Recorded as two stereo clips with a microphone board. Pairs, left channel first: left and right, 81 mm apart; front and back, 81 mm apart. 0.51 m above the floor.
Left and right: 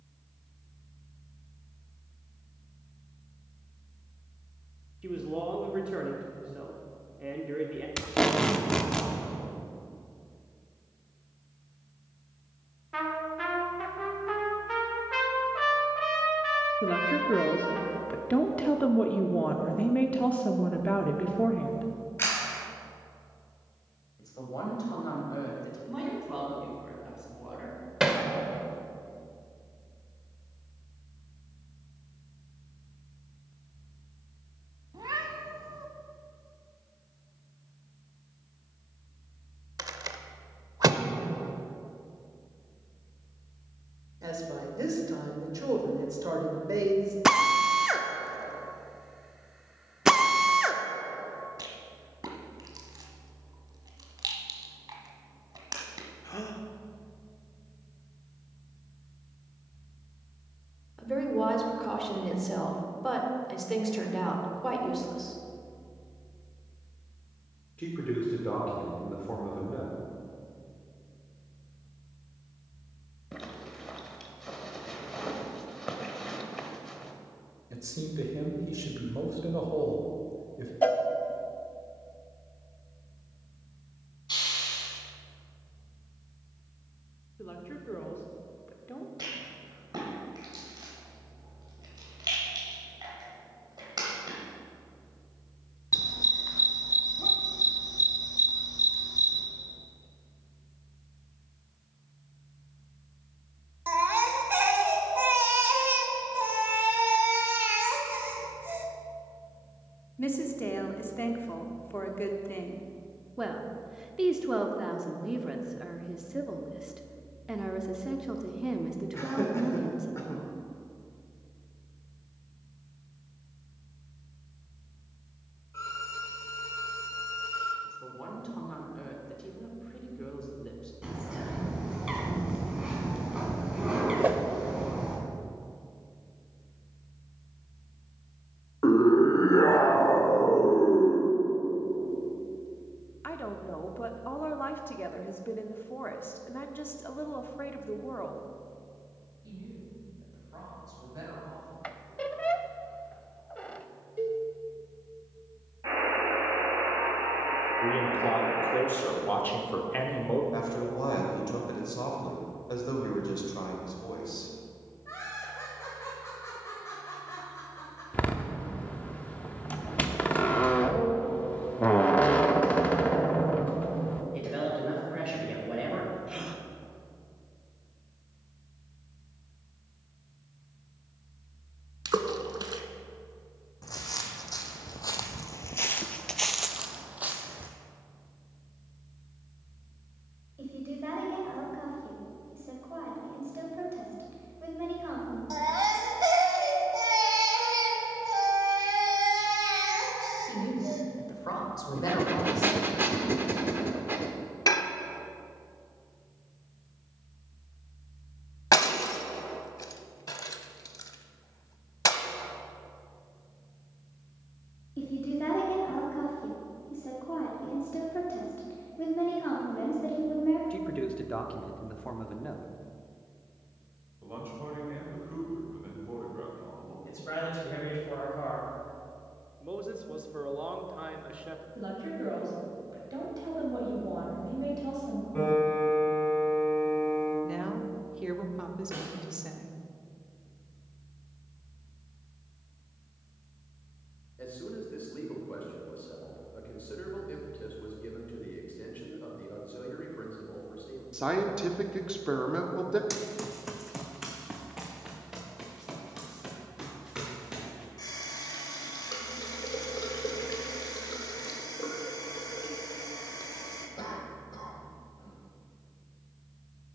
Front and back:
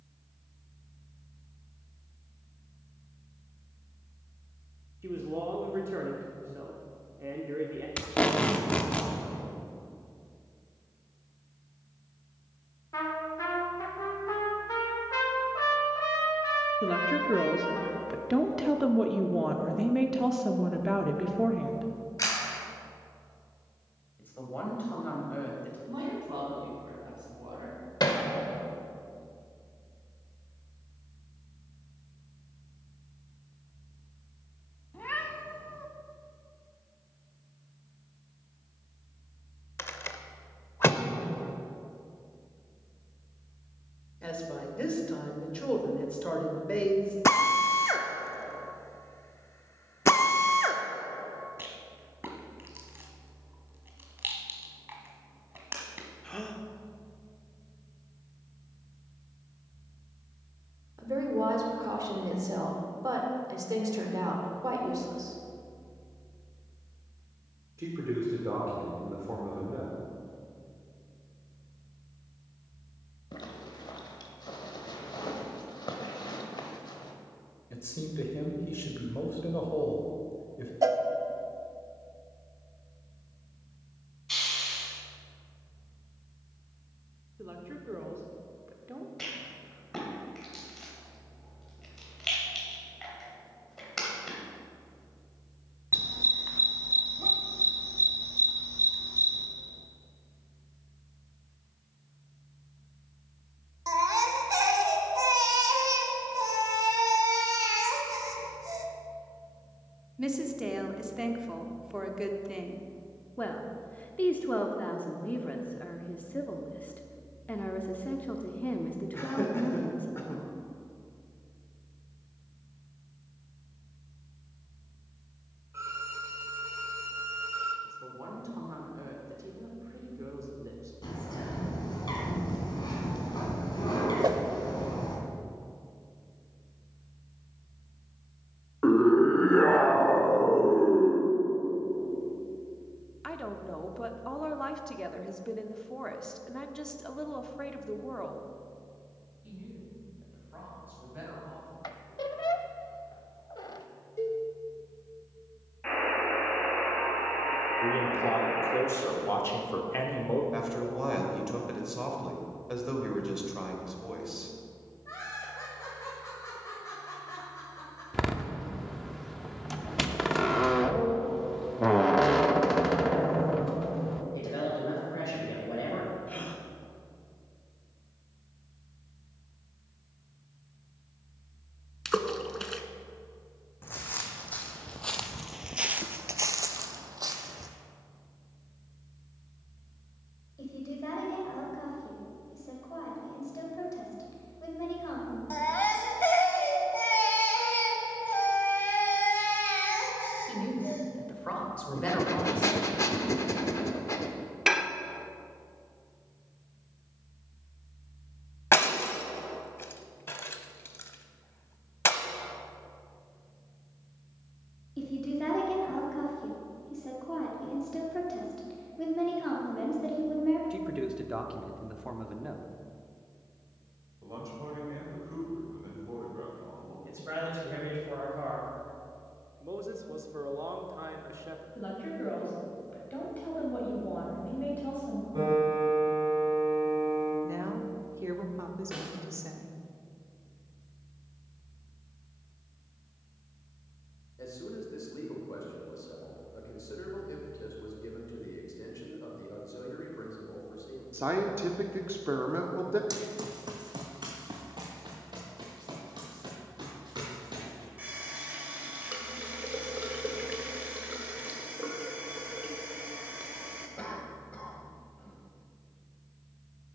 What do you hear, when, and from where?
5.0 s a man speaking: 155° right, 0.9 m
8.0 s tape being pulled: 30° left, 0.8 m
12.9 s a trumpet: straight ahead, 1.7 m
16.8 s a woman speaking: 105° left, 0.7 m
22.2 s a camera shutter: 35° left, 3.5 m
24.2 s a woman speaking: 65° left, 2.5 m
25.9 s a man speaking: 170° right, 3.5 m
28.0 s hammering: 10° right, 1.3 m
34.9 s a cat meowing: 65° right, 0.9 m
39.8 s a rattle: 55° right, 0.6 m
44.2 s a woman speaking: 70° right, 1.7 m
47.2 s a drill: 10° right, 0.7 m
51.6 s a rattle: 120° right, 1.3 m
56.2 s a gasp: 75° left, 0.8 m
61.0 s a woman speaking: 175° left, 1.7 m
67.8 s a man speaking: 155° left, 1.4 m
73.3 s a zipper: 5° left, 1.2 m
77.7 s a man speaking: 50° right, 1.7 m
80.8 s a cowbell: 150° left, 0.7 m
84.3 s a hiss: 85° left, 2 m
87.4 s a woman speaking: 140° left, 1.1 m
89.2 s a rattle: 85° right, 3 m
95.9 s a dog barking: 125° left, 1.5 m
103.9 s a baby crying: 150° right, 1.0 m
110.2 s a woman speaking: 110° left, 1.0 m
113.4 s a woman speaking: 20° right, 0.8 m
119.1 s laughter: 50° left, 1.8 m
125.7 s a violin: 135° left, 1.1 m
127.8 s a woman speaking: 165° left, 1.7 m
131.0 s a bird: 15° right, 2 m
134.2 s a whoosh: 155° right, 0.8 m
138.8 s a scream: 70° left, 1.1 m
143.2 s a woman speaking: 75° left, 0.7 m
149.4 s a woman speaking: 115° right, 3.5 m
151.8 s a squeak: 15° left, 0.6 m
154.2 s a cowbell: 35° right, 1.6 m
155.8 s a buzzer: 75° right, 4.5 m
157.8 s a man speaking: 35° left, 1.0 m
160.5 s a man speaking: 95° left, 1.7 m
165.1 s laughter: 45° left, 1.8 m
168.1 s a door slam: 85° left, 0.7 m
174.3 s a man speaking: 20° right, 2.5 m
176.3 s a gasp: 25° right, 0.9 m
182.1 s a splash: 85° right, 0.9 m
183.8 s footsteps: 60° left, 1.5 m; by 187.7 s 150° right, 1.2 m
190.6 s a woman speaking: 35° right, 2.5 m
195.5 s a baby crying: 65° right, 1.3 m
200.5 s a woman speaking: 70° left, 1.5 m
201.9 s breathing: 35° right, 0.8 m
204.7 s dishes clattering: 100° left, 0.5 m
208.7 s breaking glass: 55° left, 0.7 m
215.0 s a woman speaking: 80° left, 1.3 m
220.7 s a man speaking: 125° left, 0.7 m
224.2 s a man speaking: 150° right, 2.5 m
227.0 s a man speaking: 135° left, 3 m
229.6 s a man speaking: 155° right, 1.0 m
231.8 s a woman speaking: 65° right, 3.5 m
235.3 s a piano: 160° left, 4 m
237.4 s a woman speaking: 165° right, 0.9 m
238.9 s a snare drum: 115° right, 1.5 m
244.4 s a man speaking: 25° left, 2 m
251.1 s a man speaking: 160° right, 0.7 m
253.1 s running footsteps: straight behind, 1.1 m; by 257.9 s 170° right, 4 m
258.0 s a running tap: 115° left, 1.3 m
264.0 s a cough: 70° left, 2.5 m